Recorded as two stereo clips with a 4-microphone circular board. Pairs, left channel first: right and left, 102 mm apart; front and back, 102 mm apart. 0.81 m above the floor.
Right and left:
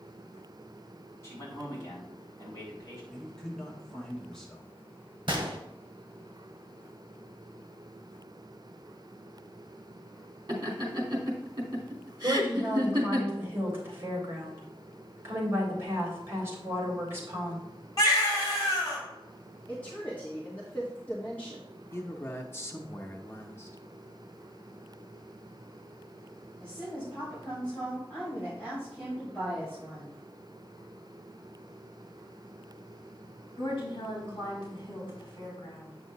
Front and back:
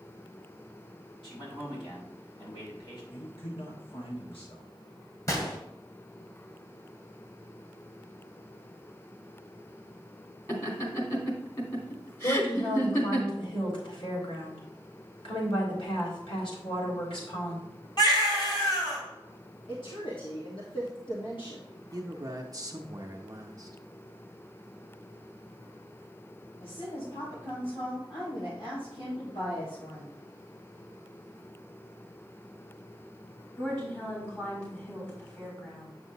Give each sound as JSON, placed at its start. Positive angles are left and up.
{"t": 1.2, "sound": "a man speaking", "azimuth_deg": -30, "distance_m": 4.0}
{"t": 3.1, "sound": "a man speaking", "azimuth_deg": -10, "distance_m": 1.5}
{"t": 5.3, "sound": "a gunshot", "azimuth_deg": 55, "distance_m": 1.5}
{"t": 10.5, "sound": "laughter", "azimuth_deg": 50, "distance_m": 3.0}
{"t": 12.2, "sound": "a woman speaking", "azimuth_deg": 25, "distance_m": 3.5}
{"t": 18.0, "sound": "a baby crying", "azimuth_deg": -45, "distance_m": 2.5}
{"t": 19.7, "sound": "a woman speaking", "azimuth_deg": -20, "distance_m": 1.4}
{"t": 21.9, "sound": "a man speaking", "azimuth_deg": -145, "distance_m": 0.7}
{"t": 26.6, "sound": "a woman speaking", "azimuth_deg": -10, "distance_m": 4.5}
{"t": 33.6, "sound": "a woman speaking", "azimuth_deg": -55, "distance_m": 3.0}